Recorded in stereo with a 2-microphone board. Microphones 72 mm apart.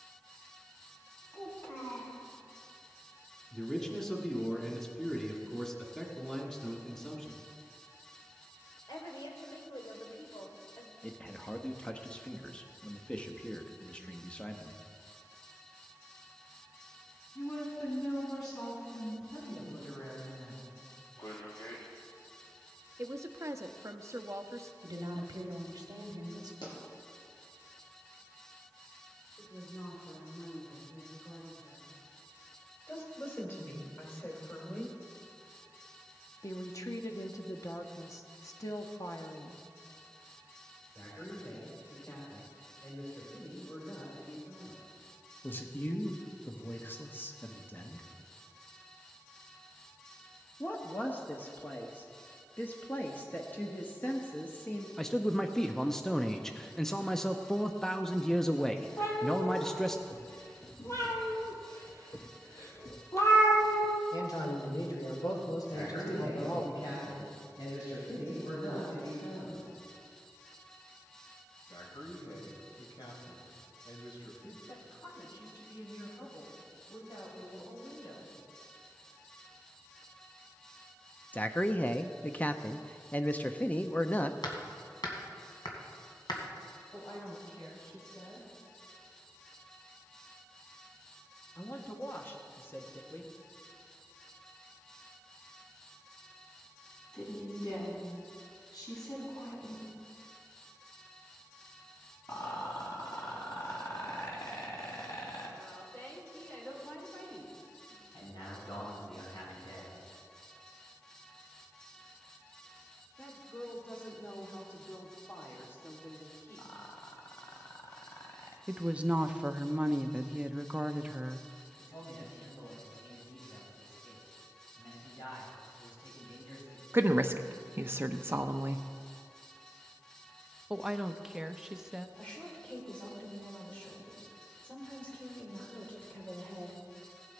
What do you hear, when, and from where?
1.3 s a child speaking: 30° left (ahead or behind), 4.5 m
3.5 s a man speaking: 5° left (ahead or behind), 1.8 m
8.9 s a woman speaking: 70° left (ahead or behind), 2 m
11.0 s a man speaking: 15° left (ahead or behind), 0.9 m
17.4 s a woman speaking: 60° left (ahead or behind), 5.5 m
21.2 s a man speaking: 50° left (ahead or behind), 1.1 m
23.0 s a woman speaking: 40° right (ahead or behind), 0.7 m
24.8 s a woman speaking: 60° right (ahead or behind), 1.5 m
26.6 s a pop: 85° left, 4 m
29.4 s a woman speaking: 40° left (ahead or behind), 2.5 m
32.9 s a woman speaking: 35° left (ahead or behind), 3 m
36.4 s a woman speaking: 50° left (ahead or behind), 0.9 m
40.9 s a man speaking: 45° left (ahead or behind), 3.5 m
45.4 s a man speaking: 30° left (ahead or behind), 1.0 m
50.6 s a woman speaking: 25° left (ahead or behind), 0.9 m
55.0 s a man speaking: 5° left (ahead or behind), 0.5 m
59.0 s a cat meowing: 40° left (ahead or behind), 1.8 m
64.1 s a man speaking: 60° left (ahead or behind), 2 m
65.7 s a man speaking: 75° left (ahead or behind), 4.5 m
71.7 s a man speaking: 80° left, 3.5 m
74.7 s a woman speaking: 80° left, 4 m
81.3 s a man speaking: 25° left (ahead or behind), 0.5 m
84.4 s hammering: 80° left, 2 m
86.9 s a woman speaking: 40° left (ahead or behind), 5.5 m
91.5 s a man speaking: 30° left (ahead or behind), 1.3 m
97.1 s a woman speaking: 65° left (ahead or behind), 5.5 m
102.3 s a rattle: 55° left (ahead or behind), 3 m
105.6 s a woman speaking: 25° left (ahead or behind), 3 m
108.1 s a man speaking: 85° left, 5.5 m
113.2 s a woman speaking: 30° left (ahead or behind), 2.0 m
116.6 s a rattle: 50° left (ahead or behind), 1.6 m
118.7 s a woman speaking: 15° right (ahead or behind), 0.6 m
121.8 s a man speaking: 80° left, 5 m
126.9 s a woman speaking: 30° right (ahead or behind), 0.5 m
130.7 s a woman speaking: 5° right (ahead or behind), 0.5 m
132.2 s a woman speaking: 20° left (ahead or behind), 3 m